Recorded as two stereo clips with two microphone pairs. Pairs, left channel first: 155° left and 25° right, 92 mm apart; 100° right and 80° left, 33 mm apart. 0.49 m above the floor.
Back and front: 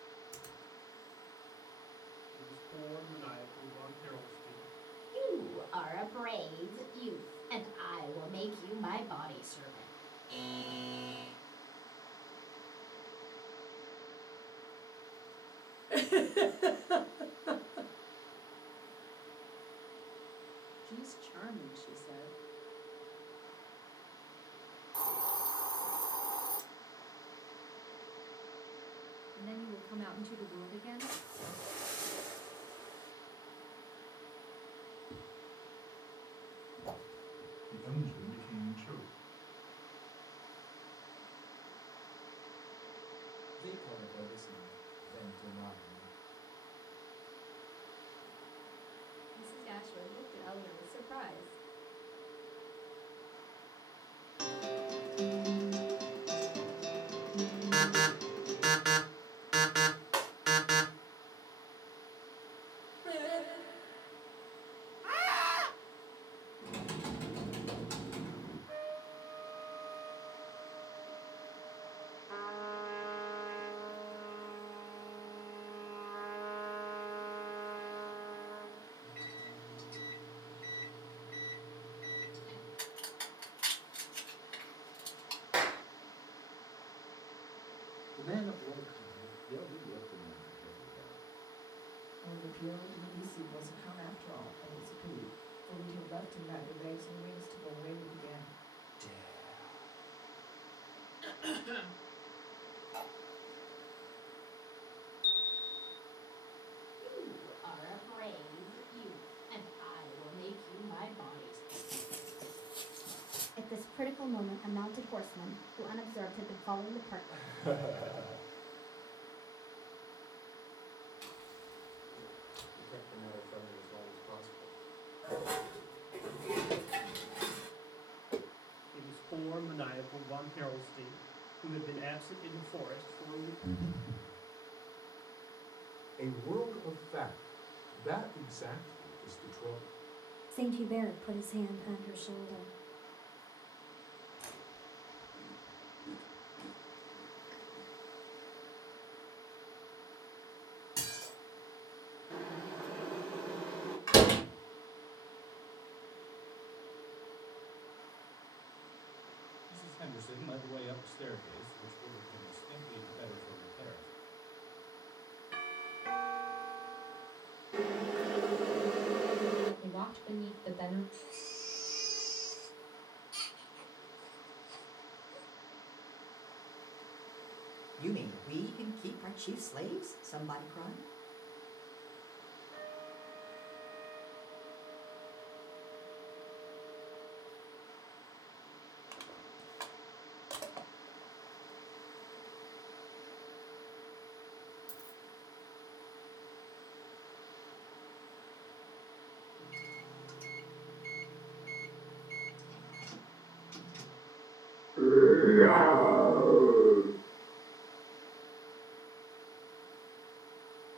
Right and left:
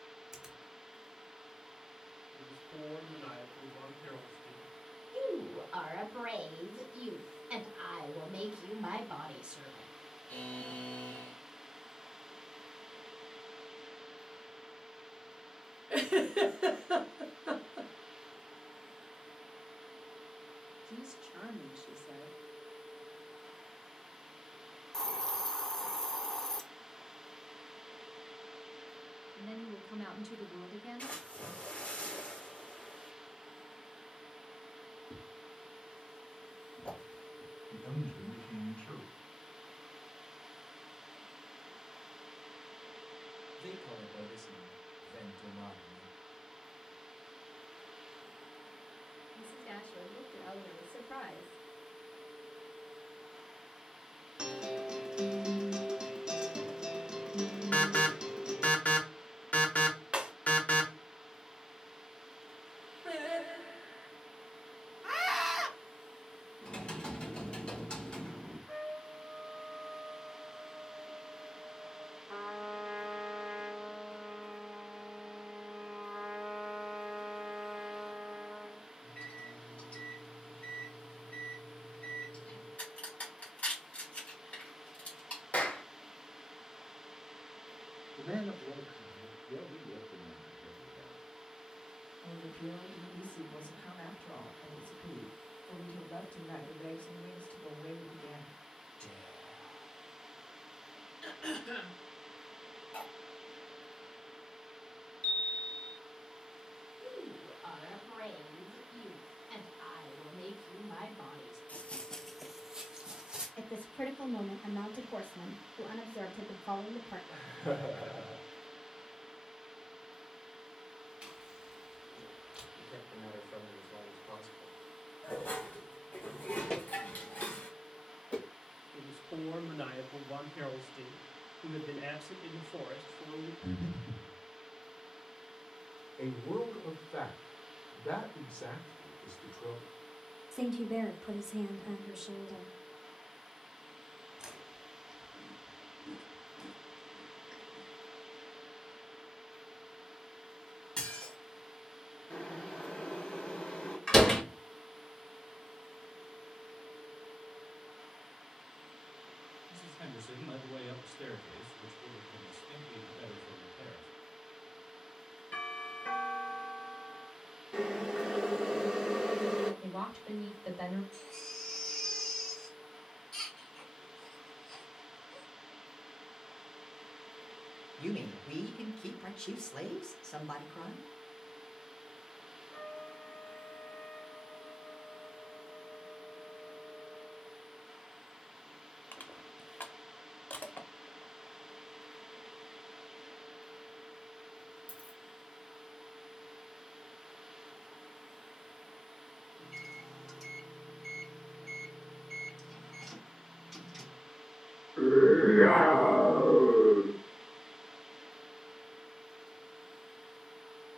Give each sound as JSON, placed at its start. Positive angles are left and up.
{"t": 0.3, "sound": "a finger snap", "azimuth_deg": 15, "distance_m": 1.3}
{"t": 2.3, "sound": "a man speaking", "azimuth_deg": -125, "distance_m": 2.0}
{"t": 5.1, "sound": "a woman speaking", "azimuth_deg": 40, "distance_m": 1.0}
{"t": 10.3, "sound": "a buzzer", "azimuth_deg": -110, "distance_m": 1.8}
{"t": 15.9, "sound": "a giggle", "azimuth_deg": 115, "distance_m": 0.8}
{"t": 20.9, "sound": "a woman speaking", "azimuth_deg": 75, "distance_m": 0.8}
{"t": 24.9, "sound": "a hiss", "azimuth_deg": -170, "distance_m": 0.6}
{"t": 29.4, "sound": "a woman speaking", "azimuth_deg": 0, "distance_m": 0.7}
{"t": 31.0, "sound": "a splash", "azimuth_deg": -135, "distance_m": 3.0}
{"t": 35.1, "sound": "a thud", "azimuth_deg": -140, "distance_m": 1.8}
{"t": 37.7, "sound": "a man speaking", "azimuth_deg": -120, "distance_m": 3.0}
{"t": 43.6, "sound": "a man speaking", "azimuth_deg": 175, "distance_m": 1.2}
{"t": 49.3, "sound": "a woman speaking", "azimuth_deg": -120, "distance_m": 1.6}
{"t": 54.4, "sound": "a guitar", "azimuth_deg": 50, "distance_m": 0.7}
{"t": 57.7, "sound": "an alarm", "azimuth_deg": -110, "distance_m": 0.9}
{"t": 60.1, "sound": "breaking glass", "azimuth_deg": 25, "distance_m": 0.8}
{"t": 63.0, "sound": "singing", "azimuth_deg": 150, "distance_m": 1.0}
{"t": 65.0, "sound": "a scream", "azimuth_deg": -5, "distance_m": 0.7}
{"t": 66.6, "sound": "typing on a keyboard", "azimuth_deg": -145, "distance_m": 1.4}
{"t": 68.7, "sound": "a trumpet", "azimuth_deg": 30, "distance_m": 1.0}
{"t": 72.3, "sound": "a trumpet", "azimuth_deg": 60, "distance_m": 1.0}
{"t": 79.0, "sound": "a microwave", "azimuth_deg": -135, "distance_m": 1.7}
{"t": 82.8, "sound": "a crack", "azimuth_deg": -130, "distance_m": 2.0}
{"t": 85.5, "sound": "a clap", "azimuth_deg": -100, "distance_m": 1.0}
{"t": 88.2, "sound": "a man speaking", "azimuth_deg": 60, "distance_m": 0.8}
{"t": 89.5, "sound": "a man speaking", "azimuth_deg": -125, "distance_m": 0.8}
{"t": 92.2, "sound": "a woman speaking", "azimuth_deg": -130, "distance_m": 2.0}
{"t": 99.0, "sound": "whispering", "azimuth_deg": -115, "distance_m": 2.0}
{"t": 101.2, "sound": "throat clearing", "azimuth_deg": -135, "distance_m": 1.5}
{"t": 102.9, "sound": "cutlery clinking", "azimuth_deg": -80, "distance_m": 1.3}
{"t": 105.2, "sound": "a chime", "azimuth_deg": -70, "distance_m": 1.2}
{"t": 107.0, "sound": "a woman speaking", "azimuth_deg": 165, "distance_m": 1.3}
{"t": 111.7, "sound": "running footsteps", "azimuth_deg": -95, "distance_m": 0.7}
{"t": 113.6, "sound": "a woman speaking", "azimuth_deg": -95, "distance_m": 2.5}
{"t": 117.3, "sound": "laughter", "azimuth_deg": -110, "distance_m": 1.3}
{"t": 121.2, "sound": "chewing", "azimuth_deg": 120, "distance_m": 1.3}
{"t": 122.8, "sound": "a man speaking", "azimuth_deg": -170, "distance_m": 1.6}
{"t": 125.2, "sound": "dishes clattering", "azimuth_deg": -95, "distance_m": 1.6}
{"t": 126.7, "sound": "footsteps", "azimuth_deg": -165, "distance_m": 1.7}
{"t": 128.9, "sound": "a man speaking", "azimuth_deg": 140, "distance_m": 1.0}
{"t": 133.6, "sound": "breathing", "azimuth_deg": -130, "distance_m": 2.5}
{"t": 136.2, "sound": "a man speaking", "azimuth_deg": -110, "distance_m": 1.5}
{"t": 140.5, "sound": "a woman speaking", "azimuth_deg": 15, "distance_m": 0.8}
{"t": 144.4, "sound": "chewing", "azimuth_deg": 30, "distance_m": 1.4}
{"t": 151.0, "sound": "dishes clattering", "azimuth_deg": -155, "distance_m": 2.0}
{"t": 152.3, "sound": "boiling", "azimuth_deg": -130, "distance_m": 1.3}
{"t": 154.1, "sound": "a door slam", "azimuth_deg": -160, "distance_m": 1.2}
{"t": 159.7, "sound": "a man speaking", "azimuth_deg": 150, "distance_m": 1.2}
{"t": 165.5, "sound": "a doorbell", "azimuth_deg": -95, "distance_m": 2.5}
{"t": 167.7, "sound": "boiling", "azimuth_deg": 50, "distance_m": 1.0}
{"t": 169.8, "sound": "a woman speaking", "azimuth_deg": 145, "distance_m": 1.7}
{"t": 171.1, "sound": "a baby crying", "azimuth_deg": -170, "distance_m": 1.7}
{"t": 178.0, "sound": "a man speaking", "azimuth_deg": -155, "distance_m": 1.1}
{"t": 182.7, "sound": "a trumpet", "azimuth_deg": -100, "distance_m": 3.0}
{"t": 189.1, "sound": "crushing", "azimuth_deg": -80, "distance_m": 0.6}
{"t": 194.9, "sound": "a dropped coin", "azimuth_deg": -125, "distance_m": 1.2}
{"t": 199.6, "sound": "a microwave", "azimuth_deg": 175, "distance_m": 0.8}
{"t": 205.0, "sound": "a scream", "azimuth_deg": -150, "distance_m": 2.5}